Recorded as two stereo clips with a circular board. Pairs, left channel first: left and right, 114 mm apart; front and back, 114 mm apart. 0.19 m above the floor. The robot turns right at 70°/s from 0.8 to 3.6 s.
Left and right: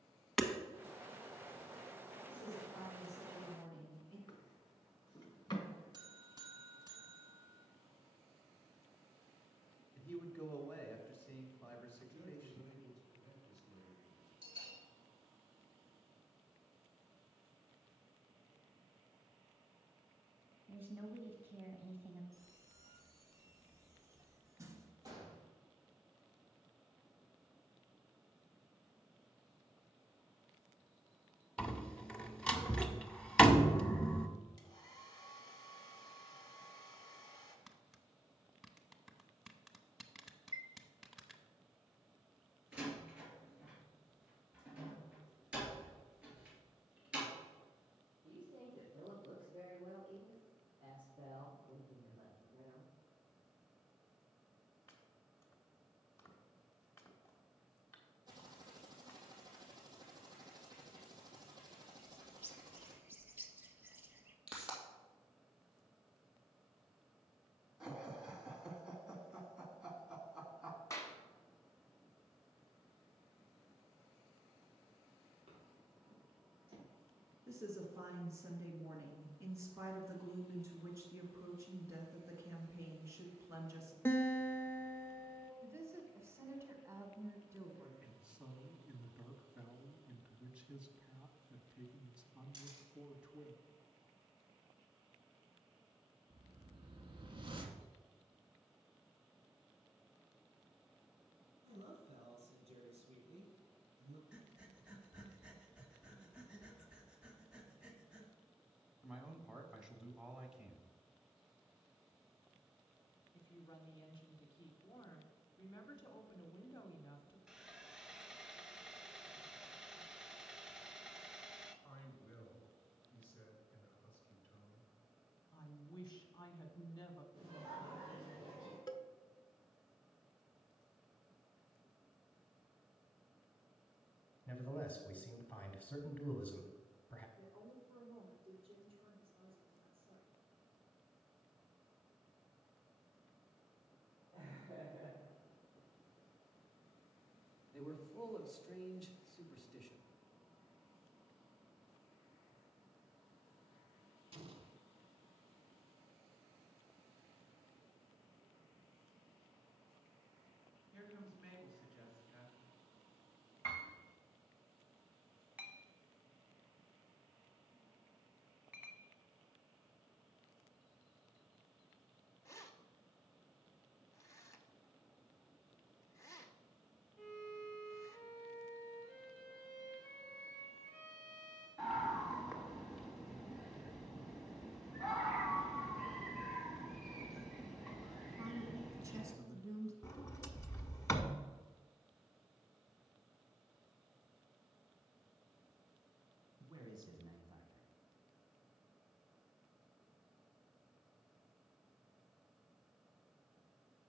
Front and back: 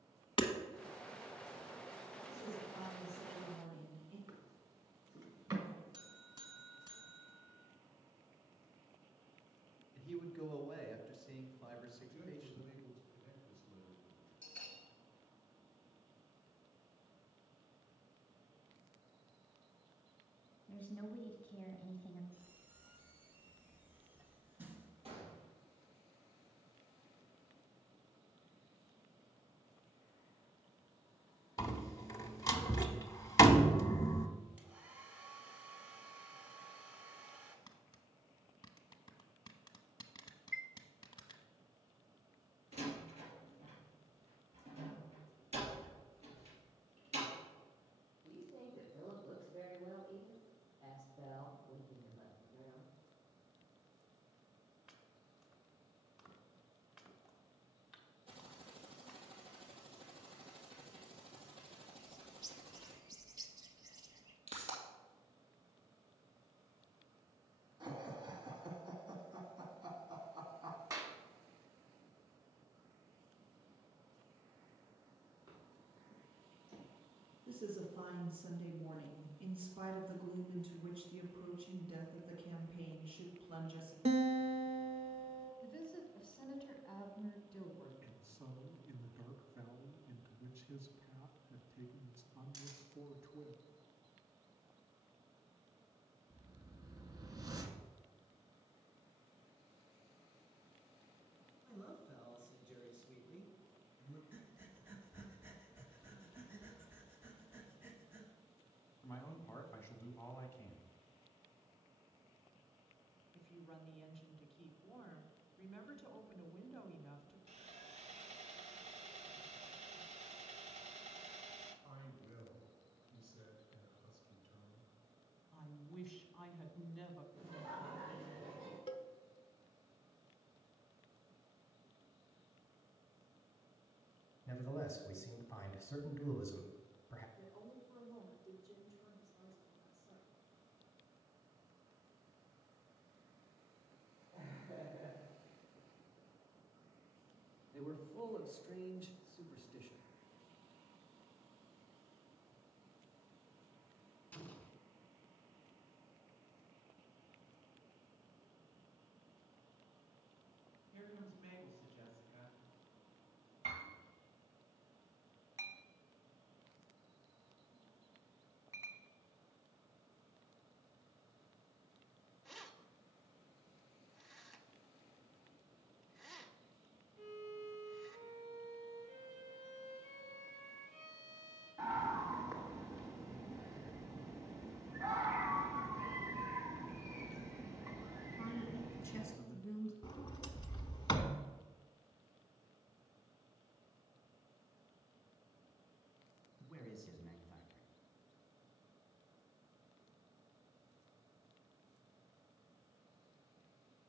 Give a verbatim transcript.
He would go away after seeing five or six patients. There's nobody to care anything about. Very well either, asked Belle, winking to let them know. This is a fine Sunday morning, in spite of the gloom into which the approaching death of the campaign should plunge us. The visit of Senator Abner Dilworthy. Settled in the dark valley into which his path had taken its unlooked-for twist. I love Belle, said Jerry sweetly. For my own part, I shall do all I can. If you run the engine to keep warm, remember to open a window enough to... I will, he said in a husky tone. I wish I had never... Nevertheless, we seem to find a certain dualism, perhaps... But only for a moment did Jim turn his nose to that stuff. They were full of strange superstition. Here comes Mabel, said Jessica. Chest of the dunes. Where is his manufacturer?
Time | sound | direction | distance
0.4 | hammering | straight ahead | 0.9 m
2.3 | a woman speaking | 125° left | 4 m
4.3 | a drawer | 135° left | 1.4 m
5.9 | a buzzer | 135° right | 0.9 m
9.9 | a man speaking | 105° left | 1.4 m
12.0 | a man speaking | 125° right | 2.0 m
14.4 | a bell | 80° right | 2 m
20.7 | a woman speaking | 55° right | 1.3 m
22.3 | a squeak | 120° right | 0.8 m
25.1 | a gunshot | 150° right | 3 m
31.6 | a door slam | 20° left | 0.7 m
34.6 | a hair dryer | 115° left | 1.3 m
37.7 | tapping | straight ahead | 0.7 m
40.5 | a chime | 100° right | 0.5 m
42.7 | a door slam | 170° right | 3 m
48.2 | a woman speaking | 135° right | 3.5 m
54.9 | chopping | 100° left | 1.5 m
58.3 | typing on a keyboard | 145° right | 2.0 m
62.0 | a bird | 150° right | 0.7 m
64.5 | a pop | 170° right | 2 m
67.8 | laughter | 170° right | 2 m
70.9 | a clap | 140° left | 1.1 m
75.5 | footsteps | 125° right | 4 m
77.5 | a woman speaking | 150° right | 2.5 m
84.0 | a guitar | 160° left | 0.6 m
85.6 | a woman speaking | 70° right | 1.1 m
88.0 | a man speaking | 160° right | 1.1 m
92.5 | a camera shutter | 130° right | 2 m
96.3 | a whoosh | 125° right | 0.8 m
101.6 | a man speaking | 95° right | 3 m
104.3 | breathing | 160° right | 1.3 m
109.0 | a man speaking | 15° right | 1.0 m
113.3 | a woman speaking | 90° left | 1.3 m
117.5 | sawing | 175° right | 0.6 m
121.8 | a man speaking | 160° left | 2.5 m
125.5 | a woman speaking | 90° left | 1.3 m
127.3 | laughter | 125° right | 3 m
128.9 | a cowbell | 35° left | 0.6 m
134.5 | a man speaking | 30° left | 1.2 m
137.4 | a woman speaking | 125° right | 3 m
144.3 | laughter | 130° right | 3.5 m
147.7 | a man speaking | 170° left | 1.5 m
154.3 | an explosion | 75° right | 0.7 m
160.9 | a woman speaking | 175° right | 2.5 m
163.6 | a piano | 160° left | 2.5 m
165.6 | a clink | 155° right | 0.7 m
172.4 | keys jangling | 90° left | 0.7 m
177.2 | a violin | 165° left | 2.5 m
181.8 | a scream | straight behind | 1.1 m
188.4 | a man speaking | 50° right | 1.3 m
190.0 | a sliding door | 35° left | 0.7 m
196.6 | a man speaking | 90° right | 1.2 m